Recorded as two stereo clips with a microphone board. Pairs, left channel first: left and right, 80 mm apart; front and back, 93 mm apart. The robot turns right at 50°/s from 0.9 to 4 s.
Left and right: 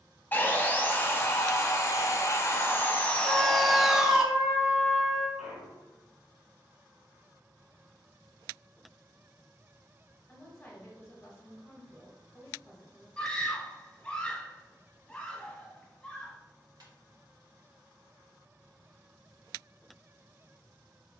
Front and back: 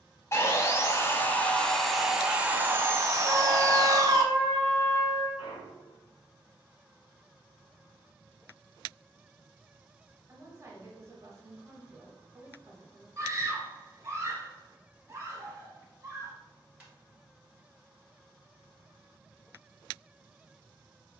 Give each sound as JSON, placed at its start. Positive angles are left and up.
{"t": 0.3, "sound": "sawing", "azimuth_deg": 35, "distance_m": 0.6}
{"t": 3.2, "sound": "a trumpet", "azimuth_deg": -25, "distance_m": 1.5}
{"t": 5.4, "sound": "a clunk", "azimuth_deg": -5, "distance_m": 1.3}
{"t": 10.3, "sound": "a woman speaking", "azimuth_deg": 155, "distance_m": 1.0}
{"t": 13.2, "sound": "a scream", "azimuth_deg": 160, "distance_m": 1.2}
{"t": 16.8, "sound": "a ringtone", "azimuth_deg": -115, "distance_m": 1.8}